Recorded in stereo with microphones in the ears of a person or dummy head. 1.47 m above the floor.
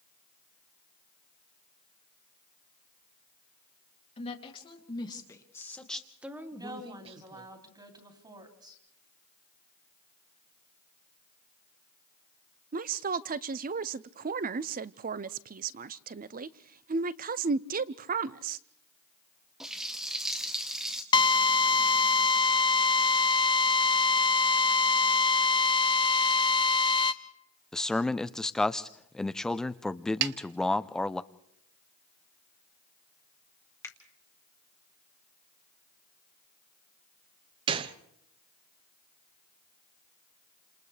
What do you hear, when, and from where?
4.2 s a woman speaking: 35° left (ahead or behind), 3 m; by 7.5 s 45° right (ahead or behind), 1.7 m
6.5 s a woman speaking: 25° right (ahead or behind), 3 m
12.7 s a woman speaking: 40° right (ahead or behind), 0.6 m
19.6 s a running tap: 5° right (ahead or behind), 1.6 m
21.1 s a drill: 25° left (ahead or behind), 0.5 m
27.7 s a man speaking: 5° left (ahead or behind), 0.6 m
30.2 s a snare drum: 60° right (ahead or behind), 1.1 m
33.8 s a finger snap: 15° left (ahead or behind), 1.9 m
37.7 s a gunshot: 30° right (ahead or behind), 0.9 m